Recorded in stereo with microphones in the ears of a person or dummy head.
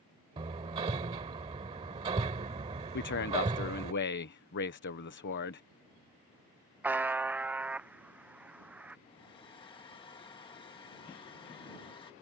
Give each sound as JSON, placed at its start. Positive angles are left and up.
{"t": 0.4, "sound": "hammering", "side_deg": -30}
{"t": 2.9, "sound": "a man speaking", "side_deg": 60}
{"t": 6.8, "sound": "a buzzer", "side_deg": -10}
{"t": 9.1, "sound": "a hair dryer", "side_deg": 25}